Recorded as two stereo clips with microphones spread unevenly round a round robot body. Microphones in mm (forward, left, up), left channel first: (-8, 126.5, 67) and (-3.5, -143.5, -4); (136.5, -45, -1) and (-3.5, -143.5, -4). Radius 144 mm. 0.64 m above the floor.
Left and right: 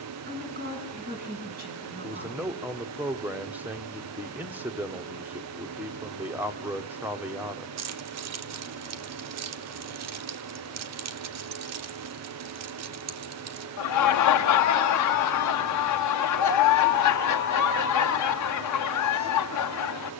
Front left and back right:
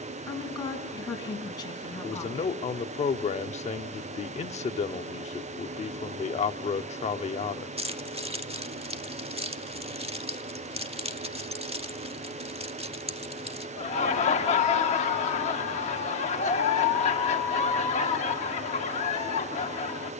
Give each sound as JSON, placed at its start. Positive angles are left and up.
{"t": 0.3, "sound": "a woman speaking", "azimuth_deg": -30, "distance_m": 5.0}
{"t": 2.0, "sound": "a man speaking", "azimuth_deg": -10, "distance_m": 1.1}
{"t": 7.8, "sound": "keys jangling", "azimuth_deg": -90, "distance_m": 1.2}
{"t": 13.8, "sound": "laughter", "azimuth_deg": 85, "distance_m": 1.4}